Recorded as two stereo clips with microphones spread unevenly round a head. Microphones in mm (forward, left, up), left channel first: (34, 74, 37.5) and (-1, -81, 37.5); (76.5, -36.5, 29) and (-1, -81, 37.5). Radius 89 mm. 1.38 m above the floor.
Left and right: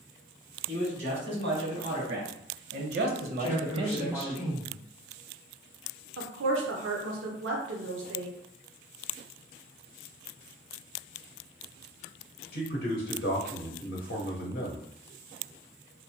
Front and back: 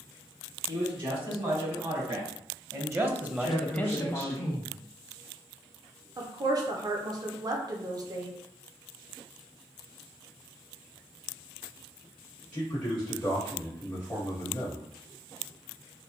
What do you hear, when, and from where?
0.7 s a man speaking: 115° right, 1.9 m; by 4.4 s 10° right, 0.6 m
3.4 s a man speaking: 130° left, 0.9 m
6.2 s a woman speaking: 105° right, 0.5 m
12.5 s a man speaking: 110° left, 0.8 m